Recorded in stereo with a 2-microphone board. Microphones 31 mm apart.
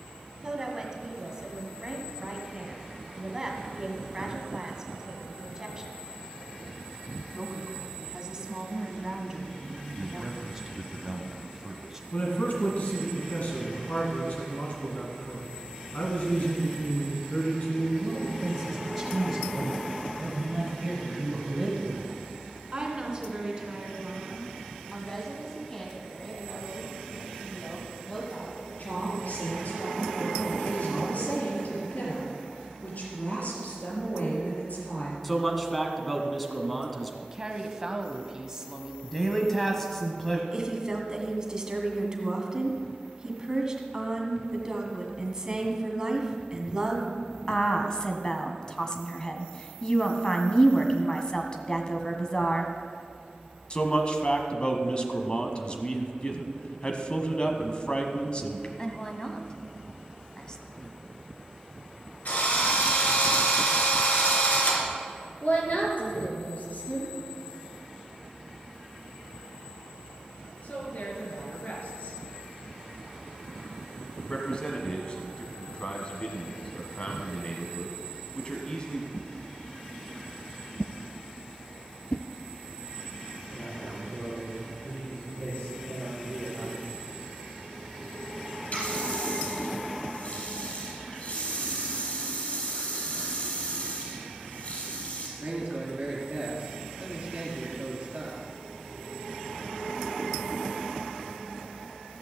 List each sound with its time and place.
0.4 s a woman speaking: 20° right (ahead or behind), 1.8 m
7.3 s a woman speaking: 20° right (ahead or behind), 1.3 m
9.9 s a man speaking: 15° right (ahead or behind), 1.0 m
12.1 s a man speaking: 50° left (ahead or behind), 1.8 m
18.0 s a man speaking: 5° left (ahead or behind), 3.5 m
22.7 s a woman speaking: 25° right (ahead or behind), 2.5 m
24.9 s a woman speaking: 15° left (ahead or behind), 1.4 m
28.8 s a woman speaking: 60° left (ahead or behind), 4.5 m
35.2 s a man speaking: centre (ahead or behind), 1.5 m
37.2 s a woman speaking: 20° right (ahead or behind), 1.0 m
39.0 s a man speaking: 10° left (ahead or behind), 1.1 m
40.5 s a woman speaking: 25° right (ahead or behind), 1.7 m
47.5 s a woman speaking: 25° left (ahead or behind), 1.2 m
53.7 s a man speaking: 35° left (ahead or behind), 1.1 m
58.8 s a woman speaking: 25° left (ahead or behind), 1.1 m
62.2 s a drill: 60° left (ahead or behind), 3 m
65.4 s a woman speaking: 60° left (ahead or behind), 3.5 m
70.6 s a woman speaking: 60° left (ahead or behind), 3.5 m
74.3 s a man speaking: 35° left (ahead or behind), 1.2 m
79.1 s a whoosh: 35° left (ahead or behind), 0.6 m
83.5 s a man speaking: 75° left (ahead or behind), 5 m
88.7 s a running tap: 50° left (ahead or behind), 4 m
95.4 s a man speaking: 45° right (ahead or behind), 2 m